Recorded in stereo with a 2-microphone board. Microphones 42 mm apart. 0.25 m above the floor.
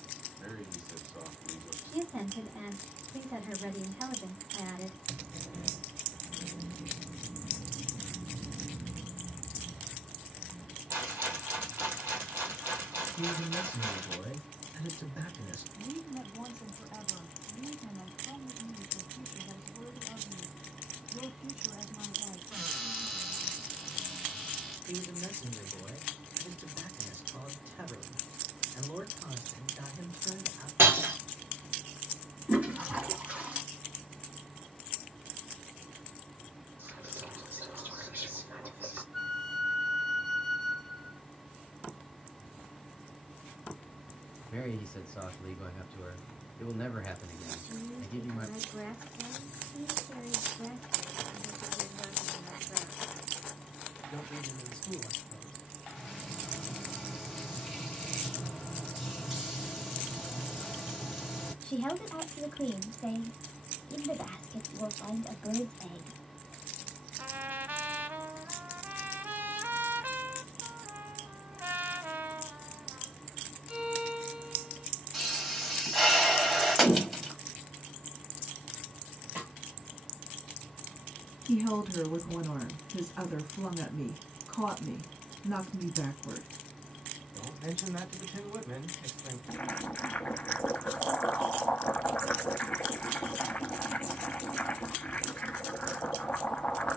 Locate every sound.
0.4 s a man speaking: 20° right (ahead or behind), 1.6 m
1.8 s a woman speaking: 55° right (ahead or behind), 2.5 m
5.1 s a sliding door: 70° right (ahead or behind), 2.5 m
10.9 s a rattle: 80° right, 2 m
13.2 s a man speaking: 55° right (ahead or behind), 2.5 m
15.8 s a woman speaking: 30° right (ahead or behind), 1.3 m
22.5 s a cupboard door: 5° right (ahead or behind), 1.5 m
24.9 s a man speaking: 60° right (ahead or behind), 2.5 m
30.8 s breaking glass: 75° right (ahead or behind), 1.5 m
32.5 s a toilet flushing: 35° right (ahead or behind), 1.9 m
36.8 s whispering: 60° right (ahead or behind), 2 m
39.1 s a flute: 15° left (ahead or behind), 1.0 m
44.5 s a man speaking: 25° left (ahead or behind), 1.3 m
47.5 s a woman speaking: 30° right (ahead or behind), 1.5 m
54.0 s a man speaking: 20° left (ahead or behind), 1.0 m
56.0 s frying: 10° right (ahead or behind), 1.3 m
61.6 s a woman speaking: 20° left (ahead or behind), 0.9 m
67.2 s a trumpet: 50° right (ahead or behind), 0.5 m
73.7 s a violin: 20° right (ahead or behind), 0.9 m
75.1 s a pop: 5° right (ahead or behind), 1.1 m
79.3 s a snare drum: 45° right (ahead or behind), 2 m
81.5 s a woman speaking: 5° right (ahead or behind), 1.2 m
87.3 s a man speaking: 55° right (ahead or behind), 2 m
89.5 s boiling: 35° left (ahead or behind), 0.6 m